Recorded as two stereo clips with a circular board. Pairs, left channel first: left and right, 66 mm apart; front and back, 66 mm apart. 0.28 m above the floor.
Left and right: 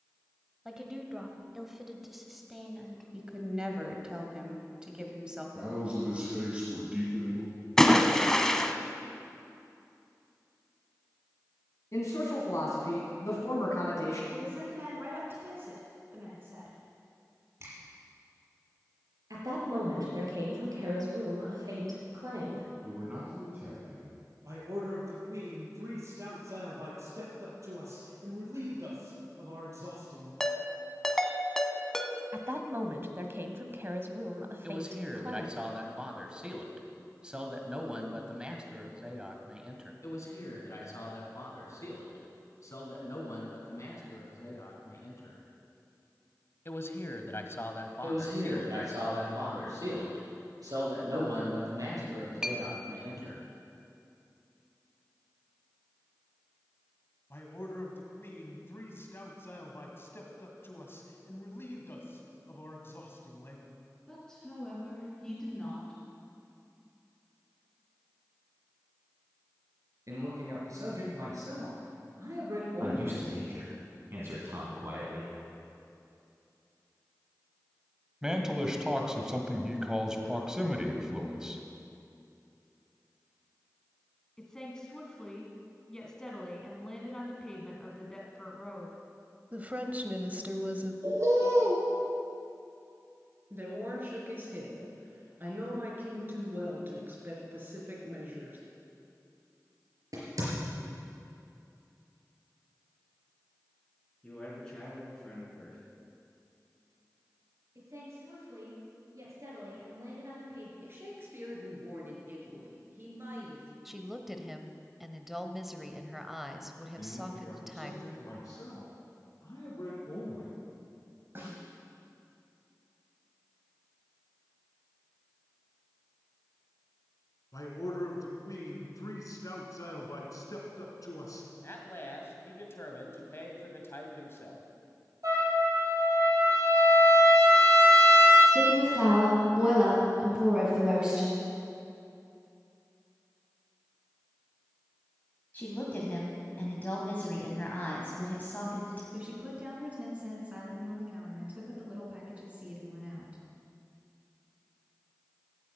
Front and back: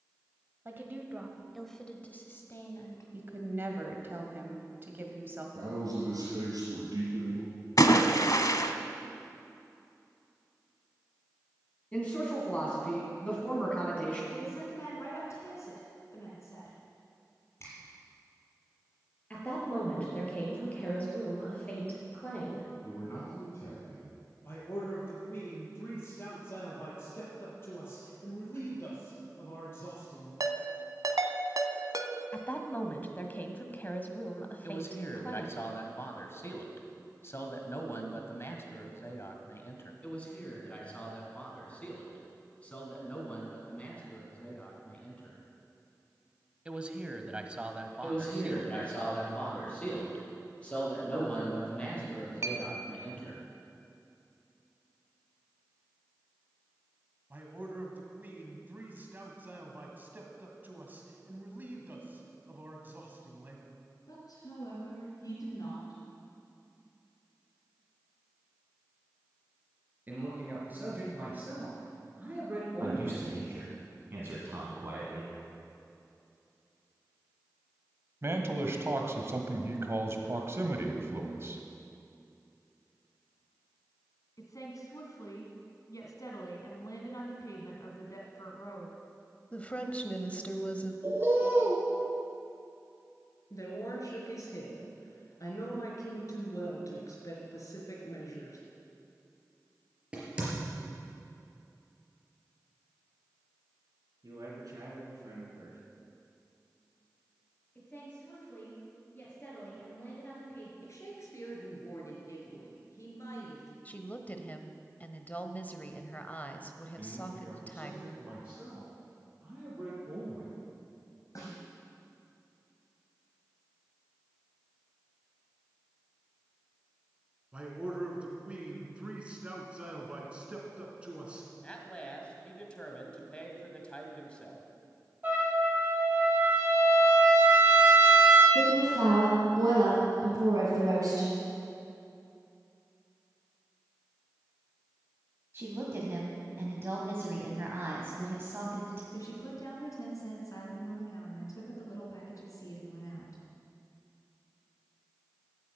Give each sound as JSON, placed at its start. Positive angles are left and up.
{"t": 0.7, "sound": "a woman speaking", "azimuth_deg": -165, "distance_m": 1.5}
{"t": 3.1, "sound": "a woman speaking", "azimuth_deg": -155, "distance_m": 1.8}
{"t": 5.5, "sound": "a man speaking", "azimuth_deg": -155, "distance_m": 4.0}
{"t": 7.8, "sound": "a splash", "azimuth_deg": 10, "distance_m": 0.8}
{"t": 11.9, "sound": "a man speaking", "azimuth_deg": 65, "distance_m": 2.5}
{"t": 14.3, "sound": "a woman speaking", "azimuth_deg": -40, "distance_m": 3.5}
{"t": 17.6, "sound": "a finger snap", "azimuth_deg": -45, "distance_m": 6.5}
{"t": 19.3, "sound": "a woman speaking", "azimuth_deg": -70, "distance_m": 4.5}
{"t": 22.8, "sound": "a man speaking", "azimuth_deg": -40, "distance_m": 2.5}
{"t": 24.4, "sound": "a man speaking", "azimuth_deg": -55, "distance_m": 6.0}
{"t": 30.4, "sound": "a ringtone", "azimuth_deg": 175, "distance_m": 1.0}
{"t": 32.3, "sound": "a woman speaking", "azimuth_deg": -50, "distance_m": 1.3}
{"t": 34.6, "sound": "a man speaking", "azimuth_deg": -20, "distance_m": 1.7}
{"t": 40.0, "sound": "a man speaking", "azimuth_deg": 70, "distance_m": 3.0}
{"t": 46.6, "sound": "a man speaking", "azimuth_deg": 115, "distance_m": 1.2}
{"t": 48.0, "sound": "a man speaking", "azimuth_deg": -70, "distance_m": 5.5}
{"t": 52.4, "sound": "a clink", "azimuth_deg": -165, "distance_m": 1.4}
{"t": 57.3, "sound": "a man speaking", "azimuth_deg": 130, "distance_m": 2.5}
{"t": 64.1, "sound": "a woman speaking", "azimuth_deg": 10, "distance_m": 3.0}
{"t": 70.1, "sound": "a man speaking", "azimuth_deg": -120, "distance_m": 4.0}
{"t": 72.8, "sound": "a man speaking", "azimuth_deg": -130, "distance_m": 2.0}
{"t": 78.2, "sound": "a man speaking", "azimuth_deg": -165, "distance_m": 1.5}
{"t": 84.4, "sound": "a woman speaking", "azimuth_deg": 15, "distance_m": 2.0}
{"t": 89.5, "sound": "a woman speaking", "azimuth_deg": -50, "distance_m": 1.1}
{"t": 91.0, "sound": "a bird", "azimuth_deg": -125, "distance_m": 2.5}
{"t": 93.5, "sound": "a woman speaking", "azimuth_deg": -35, "distance_m": 4.0}
{"t": 100.1, "sound": "a crack", "azimuth_deg": -105, "distance_m": 4.5}
{"t": 104.2, "sound": "a man speaking", "azimuth_deg": 165, "distance_m": 3.5}
{"t": 107.8, "sound": "a woman speaking", "azimuth_deg": -65, "distance_m": 6.5}
{"t": 110.8, "sound": "a woman speaking", "azimuth_deg": -40, "distance_m": 4.0}
{"t": 113.8, "sound": "a woman speaking", "azimuth_deg": -5, "distance_m": 0.9}
{"t": 117.0, "sound": "a man speaking", "azimuth_deg": 120, "distance_m": 3.0}
{"t": 121.3, "sound": "a snare drum", "azimuth_deg": -35, "distance_m": 5.5}
{"t": 127.5, "sound": "a man speaking", "azimuth_deg": 110, "distance_m": 3.0}
{"t": 131.6, "sound": "a man speaking", "azimuth_deg": 65, "distance_m": 2.0}
{"t": 135.2, "sound": "a trumpet", "azimuth_deg": -115, "distance_m": 3.5}
{"t": 138.6, "sound": "a woman speaking", "azimuth_deg": -160, "distance_m": 3.0}
{"t": 145.5, "sound": "a woman speaking", "azimuth_deg": 145, "distance_m": 1.8}
{"t": 149.1, "sound": "a woman speaking", "azimuth_deg": -25, "distance_m": 3.5}